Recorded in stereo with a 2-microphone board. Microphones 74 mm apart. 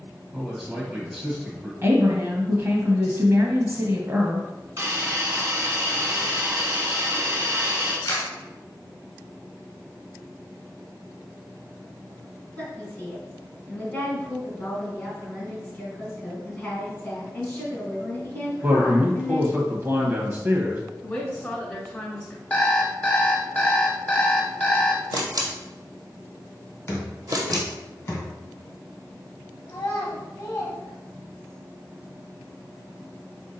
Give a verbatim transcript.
Well, it's likely the sister group. Abraham, who came from the Sumerian city of Ur, Look, you see it. And when Daddy pulled the bottle out from under the staircase coat and patted its back and shook it a little, and it began to cry. Well, when he pulls up the blind downstairs, the waiters saw that their time was coming.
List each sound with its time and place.
0.3 s a man speaking: 5° right (ahead or behind), 1.3 m
1.8 s a woman speaking: 30° right (ahead or behind), 1.0 m
4.8 s a hiss: 35° right (ahead or behind), 1.2 m
8.1 s a camera shutter: 45° left (ahead or behind), 1.1 m
12.6 s a woman speaking: 20° left (ahead or behind), 2.5 m
18.6 s a man speaking: 25° right (ahead or behind), 1.0 m
21.0 s a woman speaking: 20° left (ahead or behind), 1.2 m
22.5 s an alarm clock: 20° left (ahead or behind), 0.7 m
25.1 s a camera shutter: 50° right (ahead or behind), 1.4 m
26.9 s knocking: 30° left (ahead or behind), 1.8 m
29.7 s a child speaking: 40° left (ahead or behind), 0.7 m